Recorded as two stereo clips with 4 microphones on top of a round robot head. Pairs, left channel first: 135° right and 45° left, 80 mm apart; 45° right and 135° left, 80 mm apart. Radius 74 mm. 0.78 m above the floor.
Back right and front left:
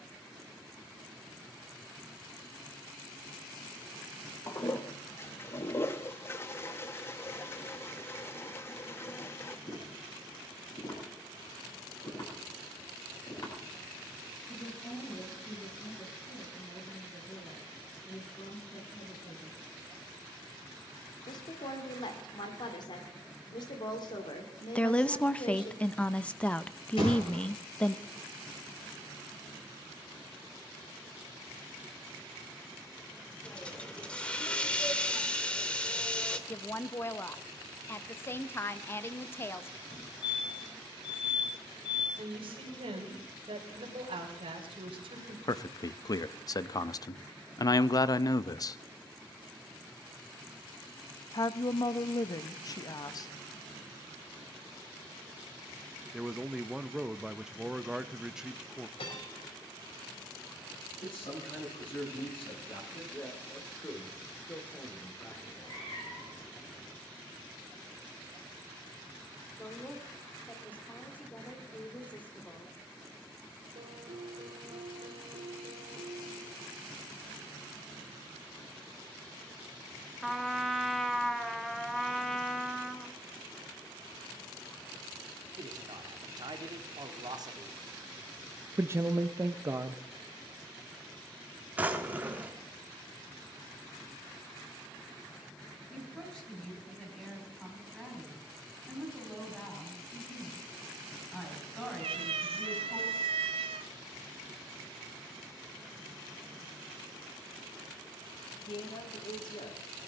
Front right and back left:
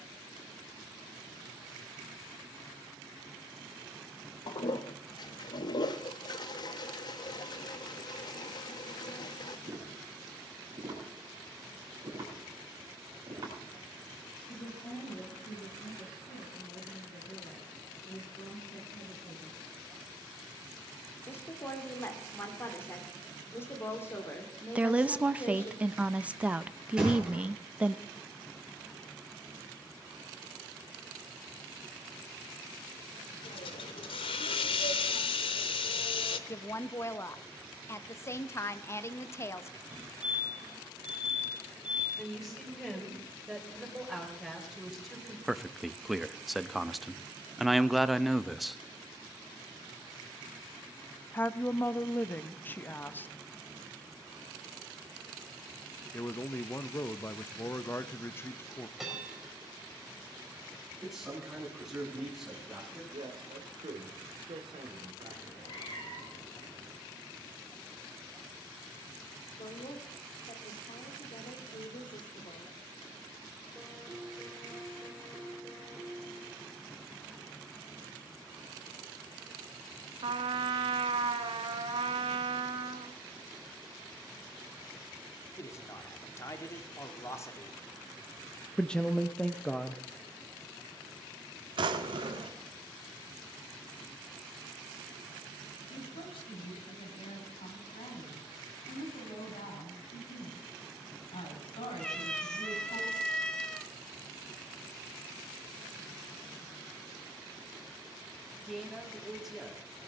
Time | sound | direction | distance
4.5 | a toilet flushing | 75° right | 0.7 m
9.7 | tapping | 175° right | 6.5 m
14.5 | a woman speaking | 85° right | 9.5 m
21.2 | a woman speaking | 105° right | 2.5 m
24.8 | a woman speaking | straight behind | 0.6 m
27.0 | a thud | 145° right | 8 m
33.4 | a hiss | 60° right | 0.9 m
36.5 | a woman speaking | 85° right | 0.8 m
39.9 | a fire alarm | 150° right | 7 m
42.2 | a woman speaking | 45° left | 3.5 m
45.5 | a man speaking | 135° right | 0.6 m
51.3 | a woman speaking | 110° right | 0.7 m
56.1 | a man speaking | 30° right | 0.5 m
59.0 | a bell | 140° right | 5 m
61.0 | a man speaking | 140° right | 7 m
63.1 | a man speaking | 155° left | 2 m
65.3 | a cat meowing | 90° right | 9 m
69.5 | a woman speaking | 65° right | 2 m
73.8 | a piano | 45° left | 1.9 m
80.2 | a trumpet | 135° left | 1.0 m
85.6 | a man speaking | 10° left | 1.7 m
88.8 | a man speaking | 25° left | 0.8 m
91.8 | a drawer | 115° left | 1.2 m
95.9 | a woman speaking | 55° right | 5 m
102.0 | a cat meowing | 35° left | 1.2 m
108.7 | a woman speaking | 140° right | 2.5 m